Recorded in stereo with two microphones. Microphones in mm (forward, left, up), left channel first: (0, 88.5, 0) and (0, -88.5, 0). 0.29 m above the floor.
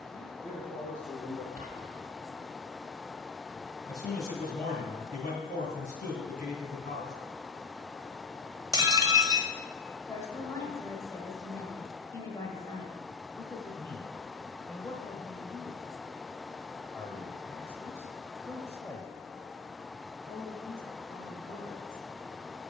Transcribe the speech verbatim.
As soon as it was morning, he went forth and stood at the gate of the house. Thus the wise man said to him, thinking by his own, what does it mean? And what does it mean? Are we taxes? Who is slave? Only these are the words.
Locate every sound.
0.1 s a man speaking: 50° left (ahead or behind), 2 m; by 1.5 s 30° left (ahead or behind), 3 m
1.6 s whispering: 55° right (ahead or behind), 2 m
3.9 s a man speaking: 55° left (ahead or behind), 2 m
8.7 s dishes clattering: 20° right (ahead or behind), 0.6 m
10.1 s a woman speaking: 20° left (ahead or behind), 1.4 m
13.3 s a man speaking: 15° left (ahead or behind), 1.1 m
20.3 s a woman speaking: 55° left (ahead or behind), 2.5 m